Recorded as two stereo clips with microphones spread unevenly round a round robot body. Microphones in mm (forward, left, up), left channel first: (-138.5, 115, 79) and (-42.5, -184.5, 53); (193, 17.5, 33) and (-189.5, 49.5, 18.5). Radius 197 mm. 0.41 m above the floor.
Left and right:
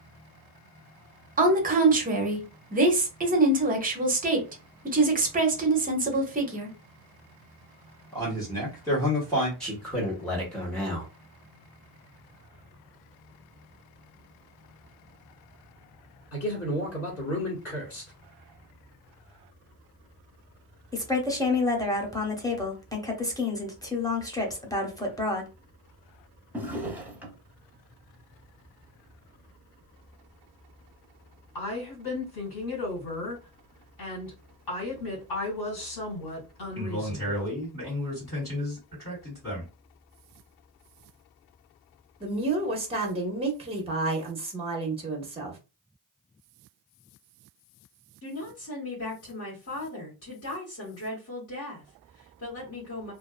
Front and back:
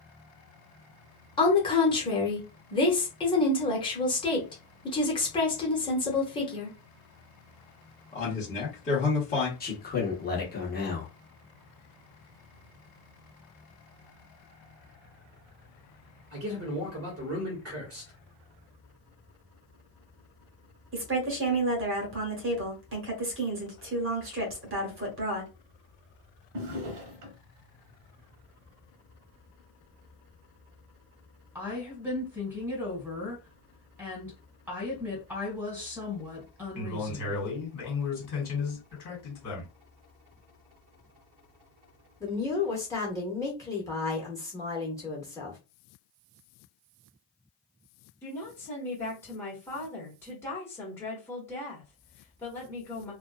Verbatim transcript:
On the contrary, this is an intellectual state, which is expressed in a sensible figure. On his neck there hung a fine... She couldn't let it go now. I get up and walk about the room and cursed. He spread the chamois leather out upon the table and cut the skeins into two long strips about a foot broad. I have been thinking it over, and I admit I was somewhat unreasonable. Involuntarily, the angler's attention is attracted to them. The mule was standing meekly by and smiling to himself. Do not send me back to my father to die some dreadful death, but let me go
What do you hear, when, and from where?
1.4 s a woman speaking: 75° right, 0.8 m
8.1 s a man speaking: 35° left, 1.3 m
9.6 s a man speaking: 10° left, 1.2 m
16.3 s a man speaking: 130° left, 1.6 m
20.9 s a woman speaking: 175° right, 1.0 m
26.5 s a drawer: 155° right, 0.7 m
31.6 s a woman speaking: 90° left, 1.8 m
36.8 s a man speaking: 25° left, 2 m
42.2 s a woman speaking: 80° right, 0.8 m
48.2 s a woman speaking: 80° left, 1.4 m